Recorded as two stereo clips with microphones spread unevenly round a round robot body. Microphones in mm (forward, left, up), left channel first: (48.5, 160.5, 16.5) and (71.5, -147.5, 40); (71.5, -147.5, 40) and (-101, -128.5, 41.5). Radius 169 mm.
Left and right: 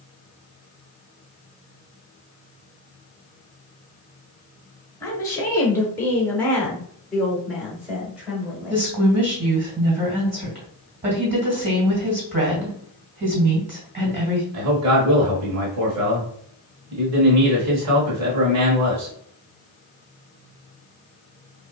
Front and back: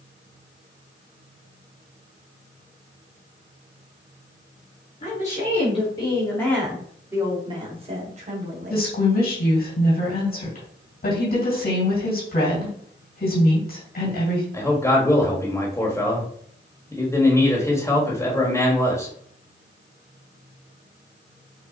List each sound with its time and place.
5.0 s a woman speaking: 20° left, 2 m; by 8.8 s 170° right, 2 m
8.7 s a woman speaking: 20° right, 3 m
14.5 s a man speaking: 75° right, 1.4 m